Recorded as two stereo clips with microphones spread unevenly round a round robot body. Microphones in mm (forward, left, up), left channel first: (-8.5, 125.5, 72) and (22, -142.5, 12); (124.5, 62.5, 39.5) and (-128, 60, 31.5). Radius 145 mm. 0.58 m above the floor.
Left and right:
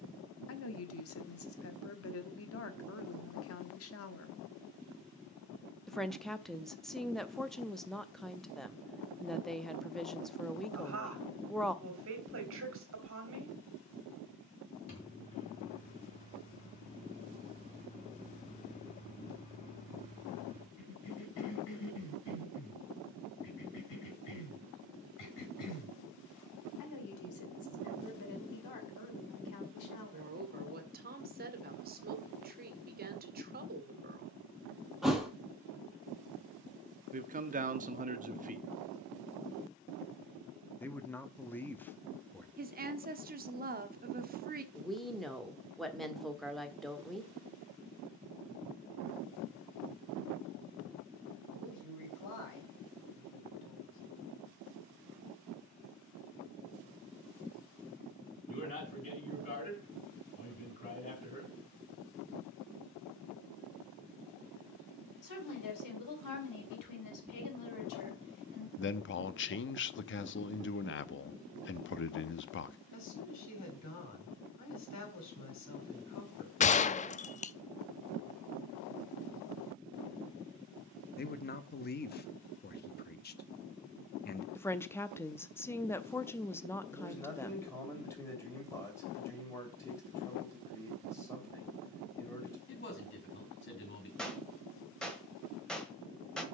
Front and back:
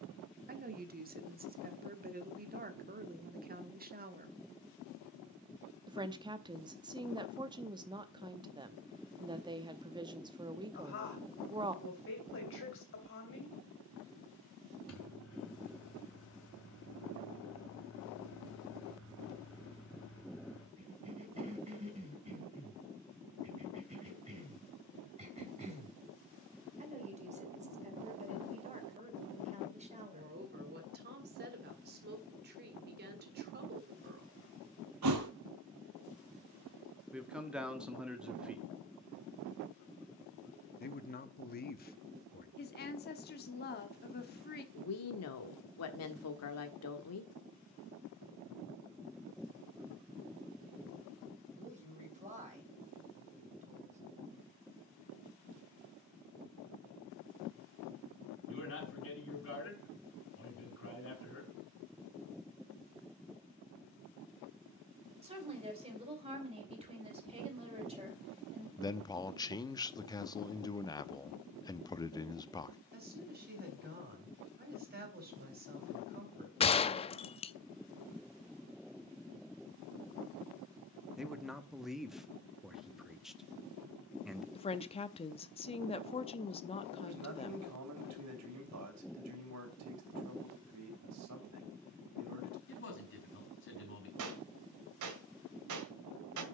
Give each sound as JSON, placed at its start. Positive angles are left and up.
{"t": 0.5, "sound": "a woman speaking", "azimuth_deg": 135, "distance_m": 1.4}
{"t": 5.9, "sound": "a woman speaking", "azimuth_deg": -145, "distance_m": 0.6}
{"t": 10.7, "sound": "a woman speaking", "azimuth_deg": -45, "distance_m": 3.0}
{"t": 14.9, "sound": "a microwave", "azimuth_deg": 30, "distance_m": 4.0}
{"t": 20.8, "sound": "a cough", "azimuth_deg": 115, "distance_m": 4.5}
{"t": 26.8, "sound": "a woman speaking", "azimuth_deg": 120, "distance_m": 3.0}
{"t": 30.1, "sound": "a woman speaking", "azimuth_deg": -130, "distance_m": 1.7}
{"t": 35.0, "sound": "a thud", "azimuth_deg": 180, "distance_m": 1.1}
{"t": 37.1, "sound": "a man speaking", "azimuth_deg": -95, "distance_m": 0.9}
{"t": 40.8, "sound": "a man speaking", "azimuth_deg": 0, "distance_m": 0.8}
{"t": 42.6, "sound": "a woman speaking", "azimuth_deg": -45, "distance_m": 1.1}
{"t": 44.7, "sound": "a woman speaking", "azimuth_deg": 0, "distance_m": 1.4}
{"t": 51.5, "sound": "a man speaking", "azimuth_deg": 120, "distance_m": 4.0}
{"t": 58.5, "sound": "a man speaking", "azimuth_deg": 30, "distance_m": 4.0}
{"t": 65.2, "sound": "a woman speaking", "azimuth_deg": 115, "distance_m": 4.5}
{"t": 68.8, "sound": "a man speaking", "azimuth_deg": 65, "distance_m": 0.6}
{"t": 72.9, "sound": "a woman speaking", "azimuth_deg": 130, "distance_m": 3.5}
{"t": 76.6, "sound": "a gunshot", "azimuth_deg": 35, "distance_m": 0.5}
{"t": 81.2, "sound": "a man speaking", "azimuth_deg": 100, "distance_m": 0.8}
{"t": 84.5, "sound": "a woman speaking", "azimuth_deg": -5, "distance_m": 0.6}
{"t": 86.9, "sound": "a man speaking", "azimuth_deg": 180, "distance_m": 3.0}
{"t": 92.7, "sound": "a man speaking", "azimuth_deg": 40, "distance_m": 4.0}
{"t": 94.2, "sound": "a gunshot", "azimuth_deg": -175, "distance_m": 1.6}